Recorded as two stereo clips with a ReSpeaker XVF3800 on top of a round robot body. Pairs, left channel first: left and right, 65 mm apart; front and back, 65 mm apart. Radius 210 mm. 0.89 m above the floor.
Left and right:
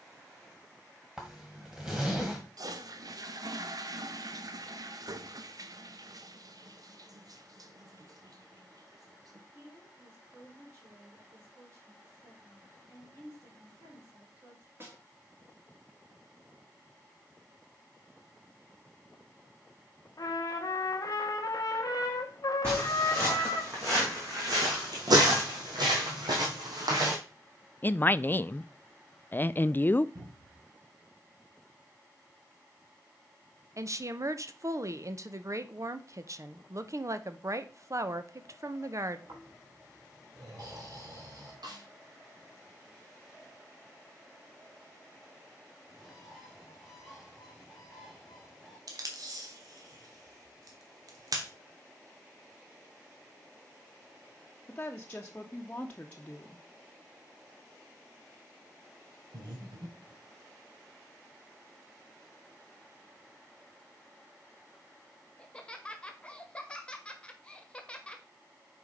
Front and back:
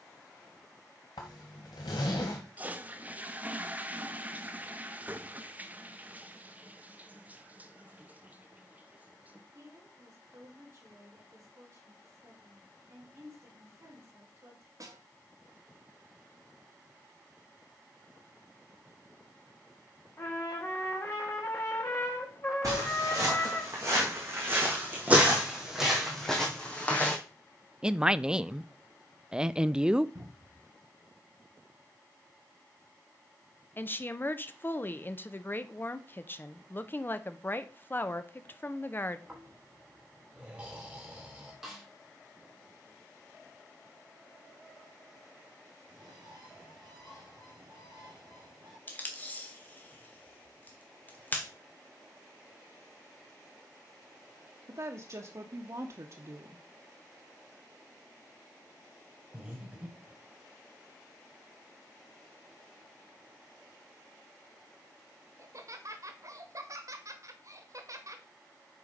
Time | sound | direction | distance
1.2 | a zipper | 10° right | 1.3 m
2.6 | a toilet flushing | 110° right | 0.9 m
9.6 | a woman speaking | 135° right | 5 m
14.8 | a snare drum | 145° right | 2.0 m
20.2 | a trumpet | 60° left | 0.7 m
22.6 | footsteps | 145° right | 3.5 m
27.8 | a man speaking | 115° left | 0.6 m
30.1 | a cupboard door | 125° right | 6 m
33.8 | a woman speaking | 55° right | 1.0 m
39.3 | snoring | 105° right | 3.5 m
41.6 | a snare drum | 95° right | 3 m
45.9 | a bird | 175° right | 3.5 m
48.9 | tape being pulled | 65° right | 1.3 m
54.7 | a woman speaking | 160° left | 0.9 m
59.3 | breathing | 105° right | 1.4 m
65.4 | laughter | 160° left | 1.4 m